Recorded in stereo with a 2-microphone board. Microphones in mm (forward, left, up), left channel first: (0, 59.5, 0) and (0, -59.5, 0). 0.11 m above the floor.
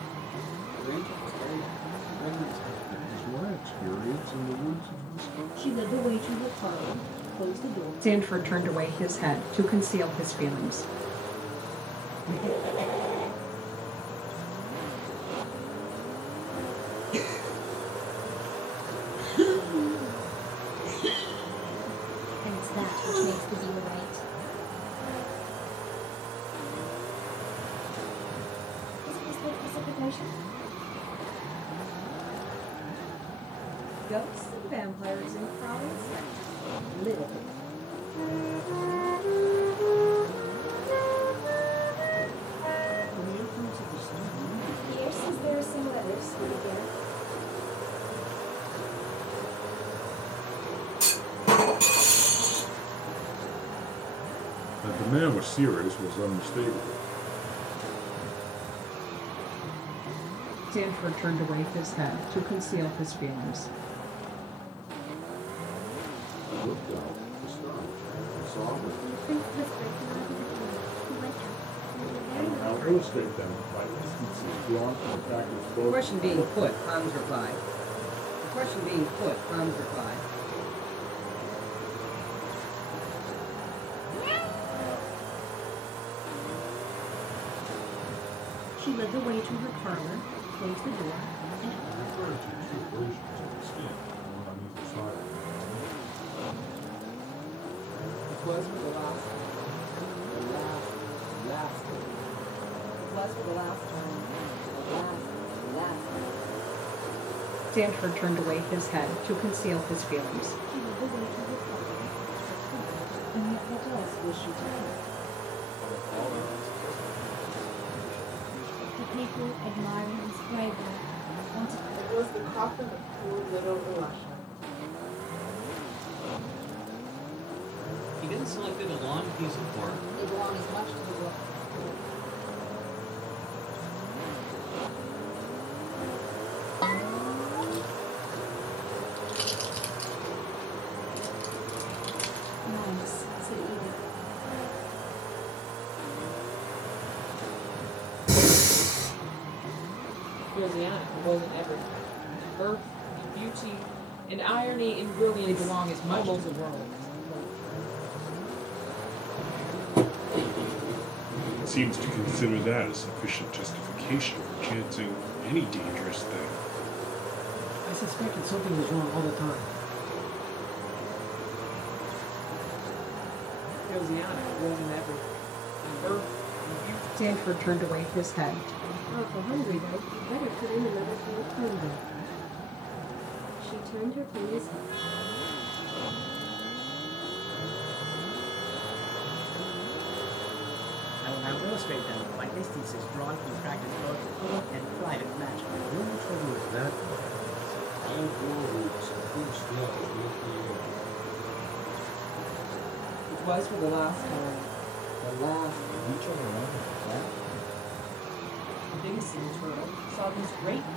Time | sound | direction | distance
0.8 | a man speaking | 60° left (ahead or behind) | 3.5 m
2.9 | a man speaking | 25° left (ahead or behind) | 1.6 m
5.6 | a woman speaking | 75° left (ahead or behind) | 5 m
8.0 | a woman speaking | 15° right (ahead or behind) | 1.7 m
12.3 | laughter | 50° left (ahead or behind) | 2 m
17.1 | a gasp | 65° right (ahead or behind) | 1.2 m
22.4 | a woman speaking | 40° left (ahead or behind) | 1.9 m
29.1 | a woman speaking | 70° left (ahead or behind) | 3.5 m
34.0 | a woman speaking | 15° right (ahead or behind) | 1.3 m
38.1 | a flute | 40° left (ahead or behind) | 1.9 m
43.1 | a man speaking | 70° left (ahead or behind) | 3.5 m
44.9 | a woman speaking | 60° left (ahead or behind) | 4 m
51.0 | a clunk | 80° left | 4 m
54.8 | a man speaking | 5° left (ahead or behind) | 1.2 m
60.7 | a woman speaking | 30° right (ahead or behind) | 1.3 m
66.5 | a man speaking | 50° left (ahead or behind) | 3 m
69.0 | a woman speaking | 15° left (ahead or behind) | 1.4 m
72.3 | a man speaking | 50° left (ahead or behind) | 2 m
75.8 | a man speaking | 5° right (ahead or behind) | 1.7 m
78.4 | a man speaking | 15° right (ahead or behind) | 1.5 m
84.1 | a cat meowing | 50° left (ahead or behind) | 0.6 m
88.8 | a woman speaking | 20° right (ahead or behind) | 1.1 m
91.9 | a man speaking | 60° left (ahead or behind) | 4 m
98.3 | a woman speaking | 50° left (ahead or behind) | 3 m
103.0 | a woman speaking | 65° left (ahead or behind) | 4 m
107.7 | a woman speaking | 15° right (ahead or behind) | 2 m
110.7 | a woman speaking | 70° right (ahead or behind) | 2.5 m
113.3 | a woman speaking | 75° left (ahead or behind) | 4.5 m
115.8 | a man speaking | 70° left (ahead or behind) | 4 m
119.0 | a woman speaking | 60° right (ahead or behind) | 2.5 m
122.0 | a woman speaking | 35° right (ahead or behind) | 4 m
128.2 | a man speaking | 5° right (ahead or behind) | 2.5 m
130.2 | a woman speaking | 55° left (ahead or behind) | 4 m
136.8 | a bell | 40° left (ahead or behind) | 0.6 m
139.2 | a pop | 15° left (ahead or behind) | 1.2 m
142.7 | a woman speaking | 50° left (ahead or behind) | 3.5 m
148.3 | breathing | 30° right (ahead or behind) | 3 m
150.6 | a woman speaking | 70° left (ahead or behind) | 3 m
155.4 | a woman speaking | 5° left (ahead or behind) | 1.1 m
159.4 | cutlery clinking | 35° right (ahead or behind) | 2 m
161.7 | a man speaking | 5° left (ahead or behind) | 1.5 m
167.9 | a man speaking | 15° right (ahead or behind) | 1.7 m
173.9 | a woman speaking | 25° left (ahead or behind) | 1.5 m
177.2 | a woman speaking | 30° left (ahead or behind) | 1.5 m
178.8 | a woman speaking | 40° right (ahead or behind) | 1.3 m
184.9 | a trumpet | 65° left (ahead or behind) | 3.5 m
191.2 | a man speaking | 5° left (ahead or behind) | 1.4 m
195.9 | a man speaking | 20° right (ahead or behind) | 1.4 m
197.9 | a man speaking | 60° left (ahead or behind) | 3.5 m
203.3 | a woman speaking | 70° left (ahead or behind) | 3 m
205.9 | a man speaking | 60° left (ahead or behind) | 4.5 m
208.9 | a woman speaking | 55° right (ahead or behind) | 3 m